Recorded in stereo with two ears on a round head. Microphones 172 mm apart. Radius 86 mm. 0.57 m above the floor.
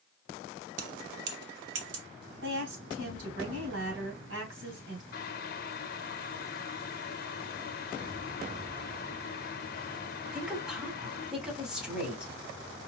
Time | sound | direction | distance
0.8 | keys jangling | 45° right (ahead or behind) | 0.7 m
2.4 | a woman speaking | 70° right (ahead or behind) | 3 m
5.1 | boiling | 50° left (ahead or behind) | 0.8 m
10.3 | a woman speaking | 5° right (ahead or behind) | 1.9 m